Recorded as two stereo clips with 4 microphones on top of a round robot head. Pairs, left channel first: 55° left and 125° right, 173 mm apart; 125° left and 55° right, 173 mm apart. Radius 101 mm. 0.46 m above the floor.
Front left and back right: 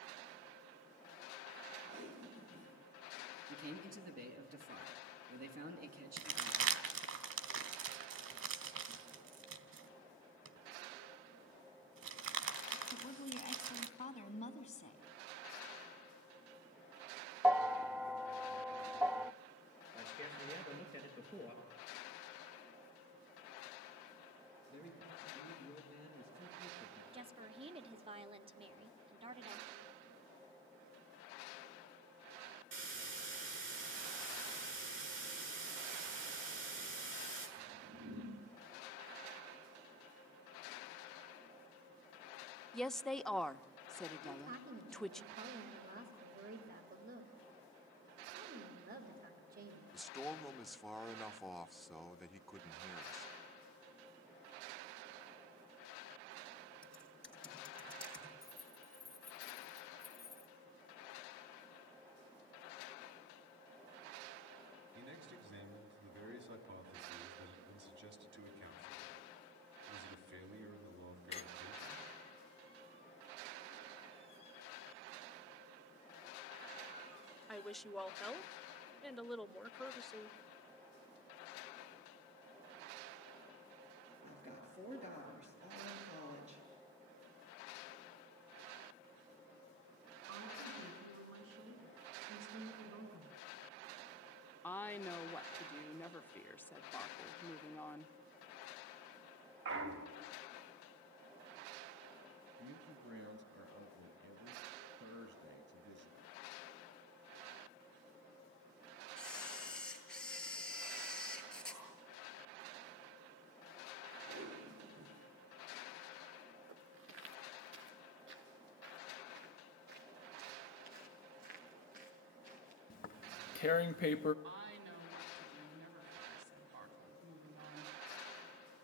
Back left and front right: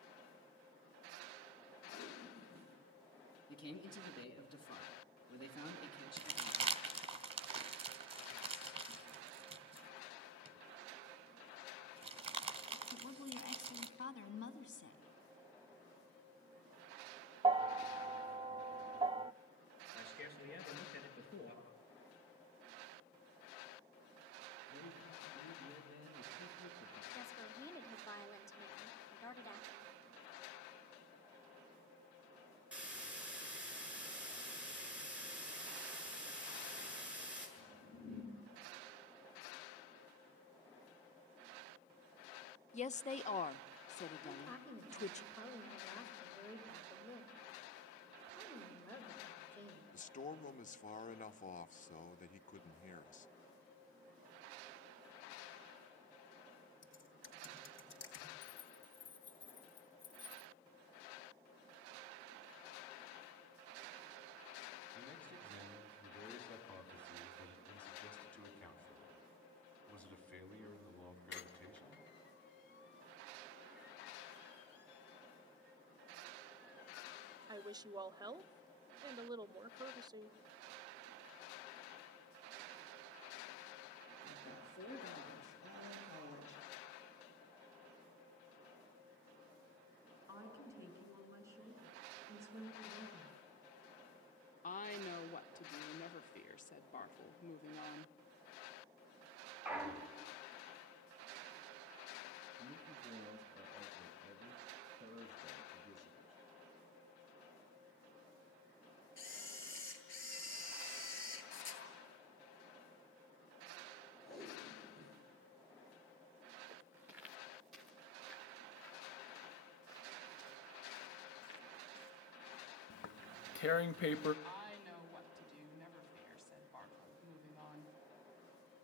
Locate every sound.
1.9 s tape being pulled: straight behind, 4 m
3.5 s a man speaking: 170° right, 5 m
6.2 s crumpling: 115° right, 2 m
12.9 s a woman speaking: 110° left, 3 m
17.4 s a bell: 50° right, 0.8 m
19.9 s a man speaking: 165° left, 9.5 m
24.7 s a man speaking: 175° left, 5 m
27.1 s a woman speaking: 170° right, 1.7 m
32.7 s a hiss: 135° right, 8 m
37.6 s a whoosh: 145° right, 7 m
42.7 s a woman speaking: 140° left, 0.8 m
44.2 s a woman speaking: 155° right, 2.5 m
49.9 s a man speaking: 145° left, 1.0 m
56.8 s typing on a keyboard: 140° left, 4 m
58.4 s keys jangling: 145° left, 4 m
65.0 s a man speaking: 150° right, 4.5 m
71.3 s a squeak: 110° left, 2 m
77.5 s a woman speaking: 35° right, 0.8 m
84.2 s a woman speaking: straight behind, 9.5 m
90.3 s a woman speaking: 130° right, 6 m
94.6 s a woman speaking: 130° left, 1.0 m
99.7 s a clunk: 135° right, 1.9 m
102.6 s a man speaking: 110° right, 4 m
109.2 s a camera shutter: 140° left, 8.5 m
114.2 s tape being pulled: 145° right, 7.5 m
116.7 s footsteps: 130° right, 2.5 m; by 122.8 s 175° right, 6 m
122.9 s tearing paper: 100° left, 0.6 m
124.4 s a woman speaking: 140° right, 4 m